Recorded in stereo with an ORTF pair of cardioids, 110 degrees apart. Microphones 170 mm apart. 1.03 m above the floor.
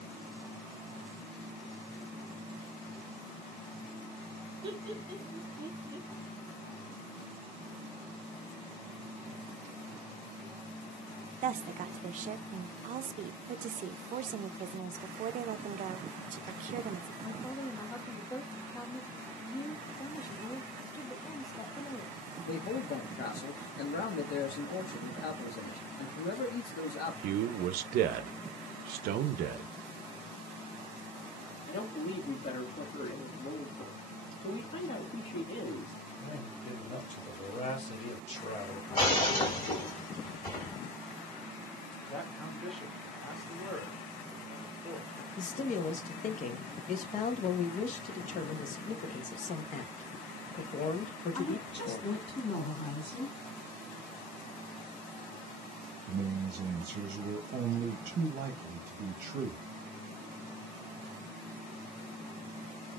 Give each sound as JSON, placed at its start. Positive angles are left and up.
{"t": 4.6, "sound": "laughter", "azimuth_deg": -30, "distance_m": 1.0}
{"t": 11.4, "sound": "a woman speaking", "azimuth_deg": -50, "distance_m": 0.5}
{"t": 17.2, "sound": "a woman speaking", "azimuth_deg": 20, "distance_m": 0.9}
{"t": 22.4, "sound": "a man speaking", "azimuth_deg": 65, "distance_m": 1.3}
{"t": 27.2, "sound": "a man speaking", "azimuth_deg": -65, "distance_m": 0.6}
{"t": 31.7, "sound": "a woman speaking", "azimuth_deg": 35, "distance_m": 1.8}
{"t": 36.2, "sound": "a man speaking", "azimuth_deg": 45, "distance_m": 2.0}
{"t": 38.9, "sound": "breaking glass", "azimuth_deg": 30, "distance_m": 2.5}
{"t": 42.0, "sound": "a man speaking", "azimuth_deg": 0, "distance_m": 1.6}
{"t": 45.4, "sound": "a man speaking", "azimuth_deg": 50, "distance_m": 1.0}
{"t": 51.4, "sound": "a woman speaking", "azimuth_deg": 30, "distance_m": 2.5}
{"t": 56.1, "sound": "a man speaking", "azimuth_deg": -60, "distance_m": 0.8}